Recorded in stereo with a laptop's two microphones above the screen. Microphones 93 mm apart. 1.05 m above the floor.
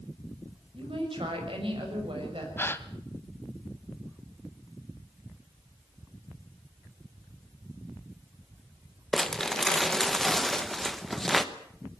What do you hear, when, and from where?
0.8 s a woman speaking: 70° right (ahead or behind), 6.5 m
2.6 s a gasp: 25° left (ahead or behind), 1.2 m
9.1 s crumpling: 5° left (ahead or behind), 1.1 m